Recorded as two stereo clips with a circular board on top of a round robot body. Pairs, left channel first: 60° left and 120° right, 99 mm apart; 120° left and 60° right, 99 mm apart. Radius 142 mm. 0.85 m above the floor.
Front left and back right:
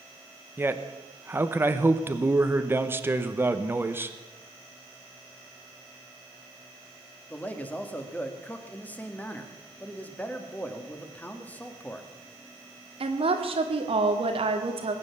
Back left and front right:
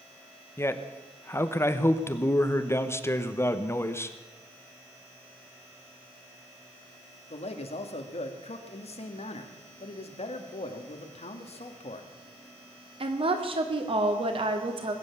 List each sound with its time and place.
0.6 s a man speaking: 175° left, 1.1 m
7.3 s a man speaking: 135° left, 1.8 m
13.0 s a woman speaking: 95° right, 2 m